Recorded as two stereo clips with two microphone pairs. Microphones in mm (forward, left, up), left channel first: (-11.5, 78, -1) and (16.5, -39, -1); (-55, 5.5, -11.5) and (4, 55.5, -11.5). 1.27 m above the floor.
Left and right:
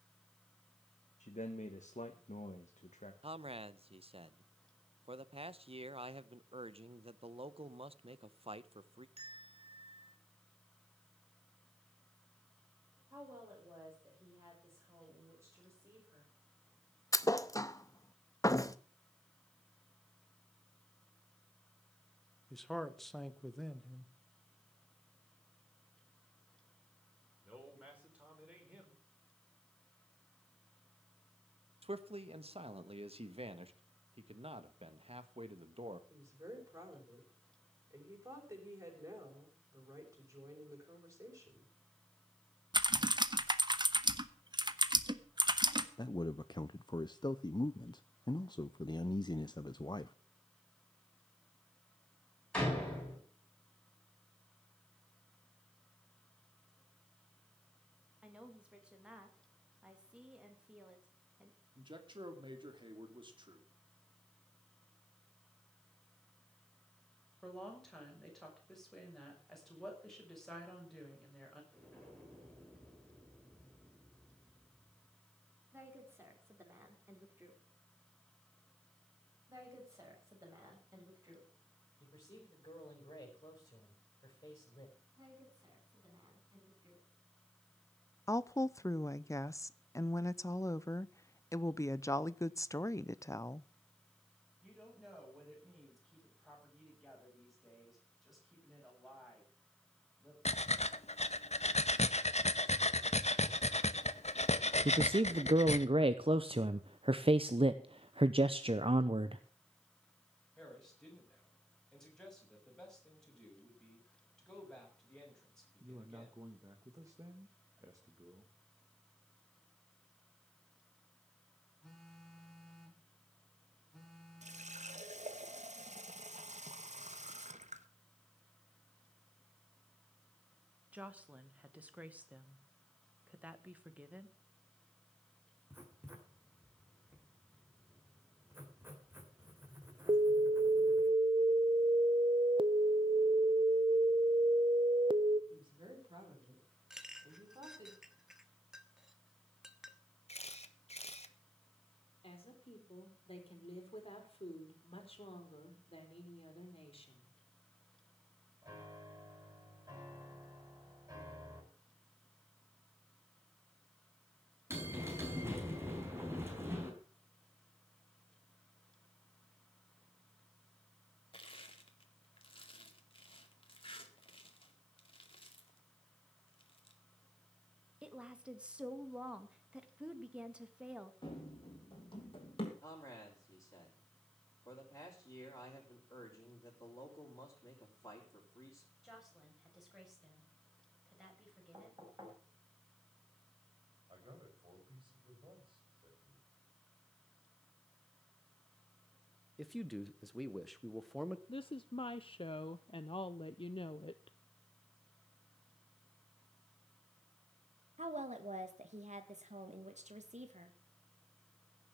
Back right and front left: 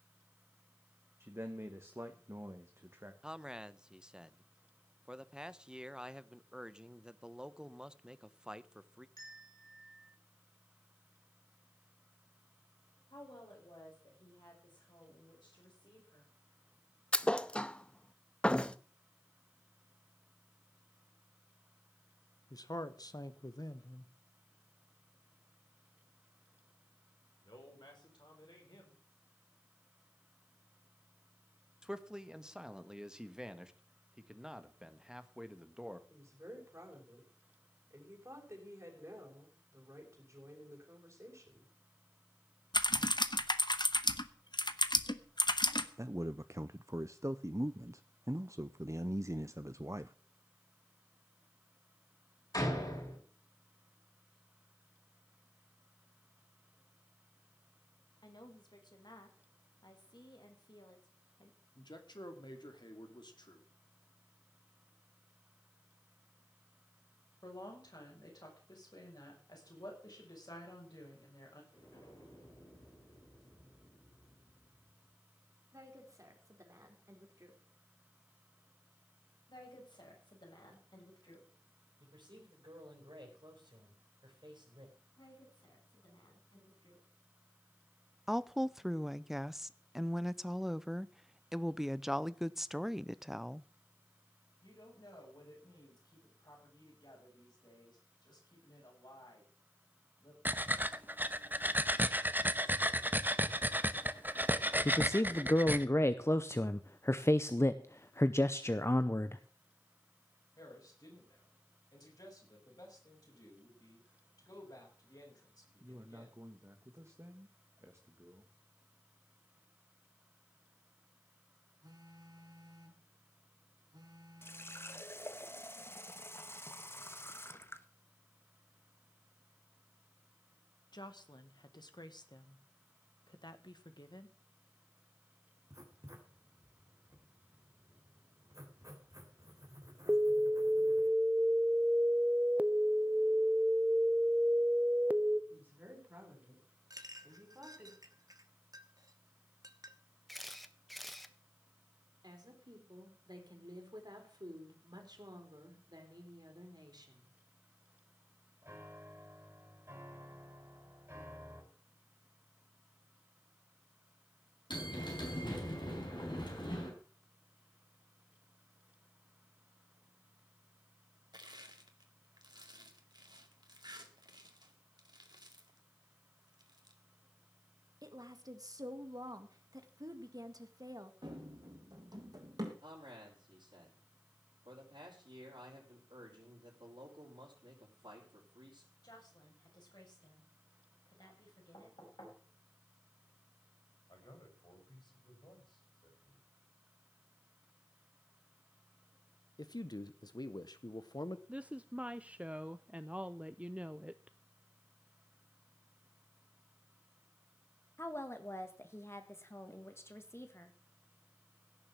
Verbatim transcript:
She then made a slight noise to attract... Comrades, he said, for the past year I have been urging that the local must make a fight for free... How well it was that he had this home in which to receive her. His heart sank within him. No, Master Tom, it ain't him. Swiftly and silently as he vanished, he could not have been halfway to the door. He was very proud of it, and he thought that he had now the right to join in the conversation. That would have accounted for his stealthy movements, and also for the uneasiness of his wife. I know he's rich in math. I see and feel it. And conjecture of Major Hayward was true. For a long time, they talked this way and that as to what they should decide on doing in their un- Very good, sir, said the man, and withdrew. Very good, sir, said the man, and withdrew. He perceived the girl in gray close to him, her face lit. Very good, sir, said the man, and withdrew. I'll pull through, I guess, and when it's all over, it will be a jolly good story to tell. You don't know what it means keeping property together these days, just keeping it alive. He perceived the girl in gray close to him, her face lit, her gesture onward. Harris didn't know, and suggested that the best thing to do would be to go back to the entrance. You are not going back with us then? Asked the girl. Jocelyn had disgraced them. Could that be forgiven? He was very proud of it, and he thought that as a people, they can live without food much longer than any other nation. It lasted so long that food began to fail. Comrades, he said, for the past year I have been urging that the local must make a fight for free... Jocelyn had disgraced them. Could that be forgiven? I got it for a piece of advice, said he. If you do as we wish, we will form a... This is my show, and I'll let you know it. How well it was that he had this home in which to receive her.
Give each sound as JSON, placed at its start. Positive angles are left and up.
{"t": 1.2, "sound": "a man speaking", "azimuth_deg": 95, "distance_m": 1.3}
{"t": 3.2, "sound": "a man speaking", "azimuth_deg": -40, "distance_m": 0.7}
{"t": 9.2, "sound": "a bell", "azimuth_deg": -105, "distance_m": 4.5}
{"t": 13.1, "sound": "a woman speaking", "azimuth_deg": -145, "distance_m": 6.0}
{"t": 17.1, "sound": "a thud", "azimuth_deg": 150, "distance_m": 0.7}
{"t": 22.5, "sound": "a man speaking", "azimuth_deg": -170, "distance_m": 1.1}
{"t": 27.4, "sound": "a man speaking", "azimuth_deg": -155, "distance_m": 5.5}
{"t": 31.8, "sound": "a man speaking", "azimuth_deg": -40, "distance_m": 1.3}
{"t": 36.1, "sound": "a woman speaking", "azimuth_deg": -15, "distance_m": 6.0}
{"t": 42.7, "sound": "typing on a keyboard", "azimuth_deg": -130, "distance_m": 0.9}
{"t": 46.0, "sound": "a man speaking", "azimuth_deg": 70, "distance_m": 0.5}
{"t": 52.5, "sound": "a door slam", "azimuth_deg": -175, "distance_m": 5.5}
{"t": 58.2, "sound": "a woman speaking", "azimuth_deg": -160, "distance_m": 2.5}
{"t": 61.8, "sound": "a man speaking", "azimuth_deg": -125, "distance_m": 2.5}
{"t": 67.4, "sound": "a woman speaking", "azimuth_deg": -170, "distance_m": 6.0}
{"t": 71.7, "sound": "an explosion", "azimuth_deg": -175, "distance_m": 8.5}
{"t": 75.7, "sound": "a woman speaking", "azimuth_deg": -5, "distance_m": 4.5}
{"t": 79.5, "sound": "a woman speaking", "azimuth_deg": -140, "distance_m": 7.0}
{"t": 82.0, "sound": "a man speaking", "azimuth_deg": 55, "distance_m": 4.5}
{"t": 85.2, "sound": "a woman speaking", "azimuth_deg": -135, "distance_m": 8.5}
{"t": 88.3, "sound": "a woman speaking", "azimuth_deg": 120, "distance_m": 0.5}
{"t": 94.6, "sound": "a woman speaking", "azimuth_deg": -165, "distance_m": 8.0}
{"t": 100.5, "sound": "breathing", "azimuth_deg": 105, "distance_m": 0.8}
{"t": 104.8, "sound": "a man speaking", "azimuth_deg": -100, "distance_m": 0.6}
{"t": 110.6, "sound": "a man speaking", "azimuth_deg": -170, "distance_m": 6.5}
{"t": 115.8, "sound": "a man speaking", "azimuth_deg": -15, "distance_m": 1.4}
{"t": 121.8, "sound": "a phone buzzing", "azimuth_deg": 15, "distance_m": 2.5}
{"t": 124.4, "sound": "a running tap", "azimuth_deg": -85, "distance_m": 1.0}
{"t": 130.9, "sound": "a woman speaking", "azimuth_deg": -155, "distance_m": 1.4}
{"t": 135.7, "sound": "writing", "azimuth_deg": -5, "distance_m": 3.5}
{"t": 140.1, "sound": "an alarm", "azimuth_deg": -30, "distance_m": 0.6}
{"t": 145.5, "sound": "a woman speaking", "azimuth_deg": -25, "distance_m": 5.0}
{"t": 146.9, "sound": "a clink", "azimuth_deg": 10, "distance_m": 1.3}
{"t": 150.3, "sound": "a camera shutter", "azimuth_deg": 130, "distance_m": 1.1}
{"t": 152.2, "sound": "a woman speaking", "azimuth_deg": 65, "distance_m": 3.5}
{"t": 158.6, "sound": "a piano", "azimuth_deg": -15, "distance_m": 6.0}
{"t": 164.7, "sound": "a bell", "azimuth_deg": -145, "distance_m": 4.0}
{"t": 171.3, "sound": "crushing", "azimuth_deg": 60, "distance_m": 2.0}
{"t": 178.0, "sound": "a woman speaking", "azimuth_deg": 5, "distance_m": 1.7}
{"t": 181.2, "sound": "running footsteps", "azimuth_deg": 55, "distance_m": 4.0}
{"t": 182.8, "sound": "a man speaking", "azimuth_deg": 45, "distance_m": 5.0}
{"t": 189.0, "sound": "a woman speaking", "azimuth_deg": -165, "distance_m": 7.0}
{"t": 191.7, "sound": "knocking", "azimuth_deg": -135, "distance_m": 6.0}
{"t": 194.1, "sound": "a man speaking", "azimuth_deg": -125, "distance_m": 6.0}
{"t": 199.6, "sound": "a man speaking", "azimuth_deg": -170, "distance_m": 0.7}
{"t": 201.5, "sound": "a woman speaking", "azimuth_deg": 110, "distance_m": 0.5}
{"t": 208.0, "sound": "a woman speaking", "azimuth_deg": -85, "distance_m": 1.8}